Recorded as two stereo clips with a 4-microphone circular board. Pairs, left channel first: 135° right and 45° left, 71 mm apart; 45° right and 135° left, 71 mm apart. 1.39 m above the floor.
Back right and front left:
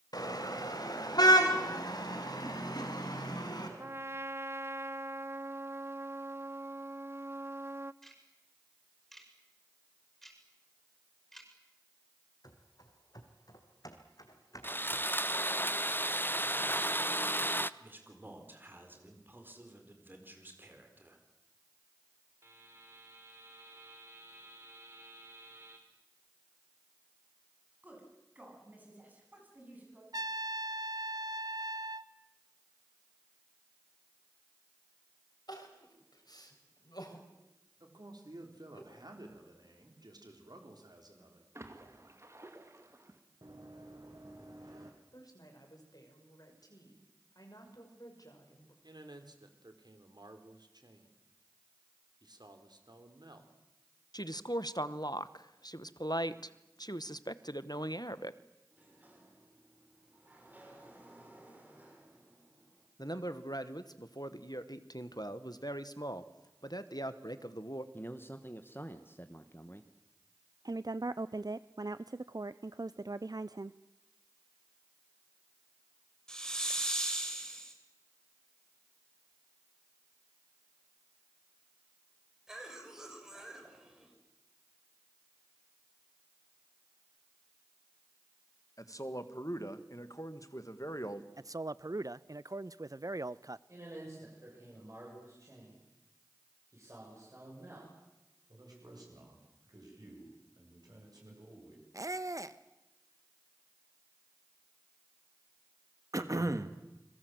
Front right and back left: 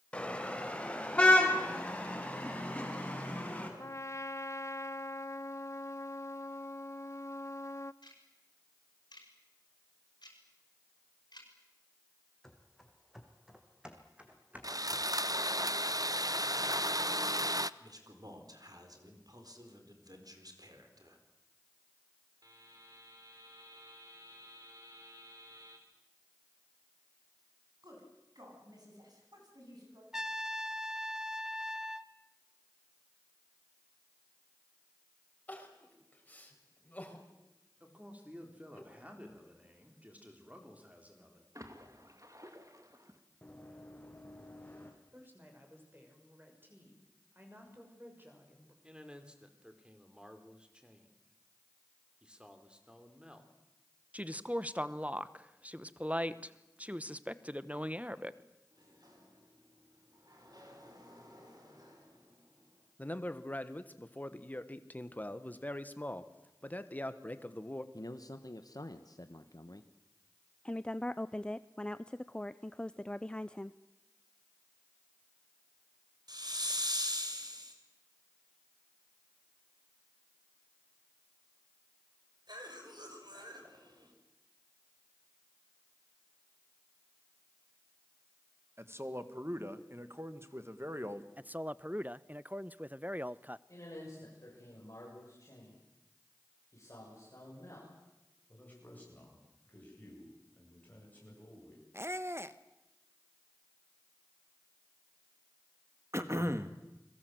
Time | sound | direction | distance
0.1 | a car horn | 120° right | 2.5 m
3.8 | a trumpet | 5° right | 0.7 m
8.0 | ticking | 45° right | 5.5 m
12.4 | running footsteps | 130° right | 3 m
14.6 | sawing | 165° left | 0.6 m
17.8 | a man speaking | 110° left | 4.5 m
22.4 | a buzzer | 100° left | 4 m
27.8 | a woman speaking | 115° left | 9.5 m
30.1 | a trumpet | 55° left | 0.8 m
35.5 | crying | 115° right | 4.5 m
37.8 | a man speaking | 65° left | 3.5 m
41.5 | a splash | 95° left | 2 m
43.4 | running footsteps | 30° left | 5 m
45.1 | a woman speaking | 165° right | 6 m
48.8 | a man speaking | 60° left | 3.5 m
54.1 | a woman speaking | 155° right | 1.0 m
58.7 | a sliding door | 110° left | 6 m
63.0 | a man speaking | 110° right | 1.2 m
67.9 | a man speaking | 75° right | 1.2 m
70.7 | a woman speaking | 30° left | 0.5 m
76.3 | a hiss | 145° left | 3.5 m
82.5 | a cough | 130° left | 6 m
88.8 | a man speaking | 175° right | 1.7 m
91.4 | a man speaking | 70° left | 0.6 m
93.7 | a man speaking | straight ahead | 7 m
98.5 | a man speaking | 20° left | 9 m
101.9 | a squeak | 85° left | 0.9 m
106.1 | throat clearing | 85° left | 1.5 m